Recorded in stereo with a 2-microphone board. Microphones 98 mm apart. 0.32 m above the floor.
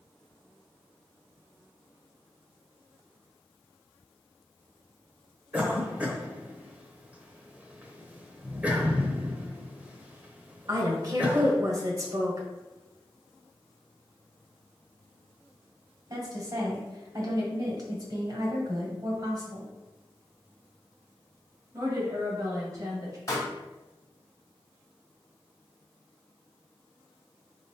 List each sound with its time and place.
5.5 s a cough: 15° right (ahead or behind), 0.8 m
10.7 s a woman speaking: 35° right (ahead or behind), 1.1 m
16.1 s a woman speaking: 40° right (ahead or behind), 2.0 m
21.7 s a woman speaking: 35° right (ahead or behind), 1.9 m
23.3 s a pop: 35° left (ahead or behind), 1.6 m